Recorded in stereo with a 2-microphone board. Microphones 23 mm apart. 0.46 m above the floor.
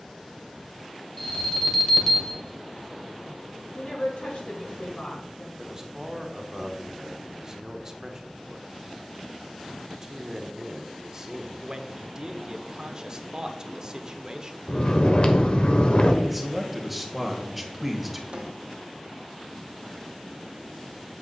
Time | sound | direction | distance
1.2 | an alarm | 20° left (ahead or behind) | 1.8 m
3.8 | a woman speaking | 75° left (ahead or behind) | 4.5 m
5.6 | a man speaking | 25° right (ahead or behind) | 1.1 m
11.6 | a man speaking | 30° right (ahead or behind) | 0.9 m
14.7 | snoring | 60° left (ahead or behind) | 1.1 m
16.2 | a man speaking | 5° right (ahead or behind) | 1.7 m
18.3 | a snare drum | 55° right (ahead or behind) | 1.8 m